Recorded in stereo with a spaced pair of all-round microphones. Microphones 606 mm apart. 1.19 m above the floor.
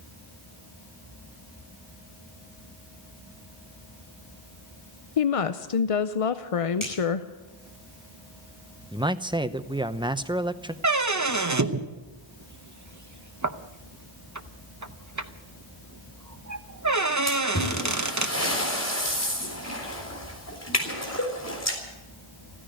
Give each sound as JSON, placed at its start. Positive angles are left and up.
{"t": 5.2, "sound": "a woman speaking", "side_deg": 65, "distance_m": 0.7}
{"t": 6.8, "sound": "a finger snap", "side_deg": 30, "distance_m": 10.0}
{"t": 8.9, "sound": "a man speaking", "side_deg": -10, "distance_m": 0.7}
{"t": 10.8, "sound": "a squeak", "side_deg": -30, "distance_m": 0.8}
{"t": 17.3, "sound": "a splash", "side_deg": 25, "distance_m": 4.0}